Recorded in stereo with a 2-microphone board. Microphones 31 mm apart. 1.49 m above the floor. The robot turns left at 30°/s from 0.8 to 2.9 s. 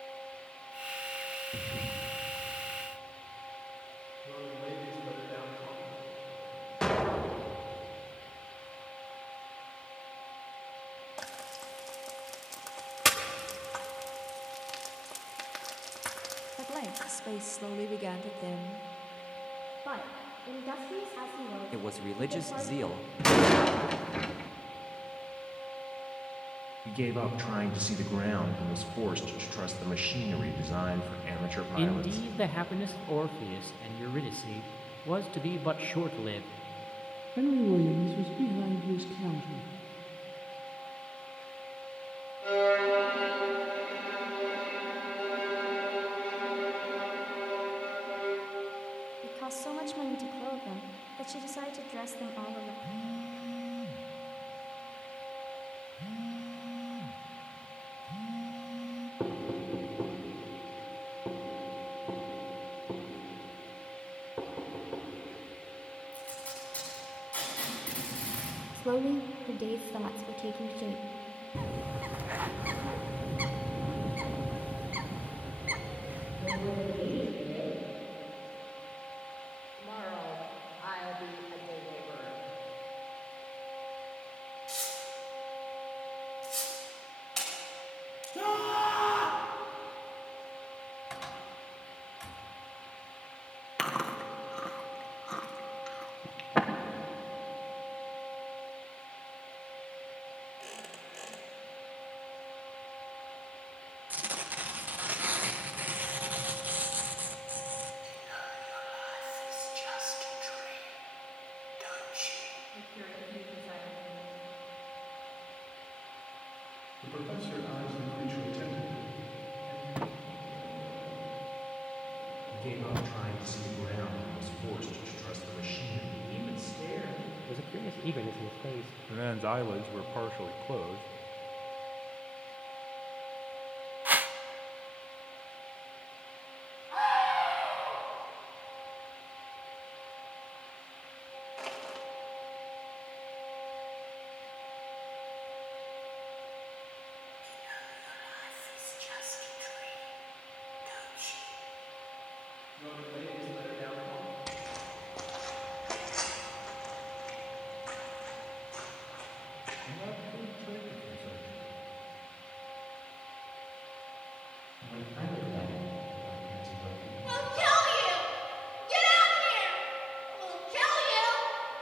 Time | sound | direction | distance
1.5 | a thud | 45° right (ahead or behind) | 4.5 m
4.2 | a man speaking | 25° left (ahead or behind) | 7 m
6.8 | an explosion | 20° left (ahead or behind) | 0.8 m
11.2 | frying | 5° left (ahead or behind) | 1.4 m
16.6 | a woman speaking | 10° left (ahead or behind) | 1.0 m
19.9 | a woman speaking | 70° right (ahead or behind) | 1.7 m
21.7 | a man speaking | 15° left (ahead or behind) | 0.9 m
23.2 | a door slam | 20° left (ahead or behind) | 0.7 m
26.9 | a man speaking | 50° right (ahead or behind) | 1.8 m
31.8 | a man speaking | 50° left (ahead or behind) | 0.9 m
37.4 | a woman speaking | 60° right (ahead or behind) | 0.8 m
42.4 | a violin | 40° left (ahead or behind) | 8.5 m
49.2 | a woman speaking | 5° left (ahead or behind) | 1.4 m
52.8 | a phone buzzing | 5° right (ahead or behind) | 1.0 m
59.2 | knocking | 75° right (ahead or behind) | 4 m
66.1 | tape being pulled | 45° left (ahead or behind) | 10 m
68.8 | a woman speaking | 55° right (ahead or behind) | 1.4 m
71.5 | a bird | 75° right (ahead or behind) | 0.7 m
76.3 | a woman speaking | 65° right (ahead or behind) | 10 m
79.8 | a woman speaking | 65° left (ahead or behind) | 4.5 m
84.7 | tearing paper | 10° left (ahead or behind) | 6 m
88.3 | a scream | 40° left (ahead or behind) | 4 m
91.1 | a cupboard door | 5° left (ahead or behind) | 3 m
93.8 | chewing | 20° left (ahead or behind) | 1.5 m
100.6 | a squeak | 5° left (ahead or behind) | 2.5 m
104.1 | tearing paper | 75° right (ahead or behind) | 1.1 m
108.0 | whispering | 40° right (ahead or behind) | 4.5 m
112.7 | a woman speaking | 70° right (ahead or behind) | 4 m
117.0 | a man speaking | 15° left (ahead or behind) | 7 m
120.0 | a sliding door | 45° right (ahead or behind) | 0.5 m
122.5 | a man speaking | 35° left (ahead or behind) | 4.5 m
126.1 | a woman speaking | 20° right (ahead or behind) | 5.5 m
127.4 | a man speaking | 50° left (ahead or behind) | 0.9 m
129.1 | a man speaking | 70° right (ahead or behind) | 0.7 m
134.1 | a whoosh | 75° right (ahead or behind) | 0.6 m
136.9 | a scream | 5° left (ahead or behind) | 6 m
141.6 | crushing | 5° left (ahead or behind) | 2 m
147.4 | whispering | 85° right | 5.5 m
152.8 | a man speaking | 10° left (ahead or behind) | 9 m
154.5 | footsteps | 5° left (ahead or behind) | 3 m
159.8 | a man speaking | 65° right (ahead or behind) | 4 m
164.8 | a man speaking | centre (ahead or behind) | 6.5 m
167.2 | a shout | 20° left (ahead or behind) | 5.5 m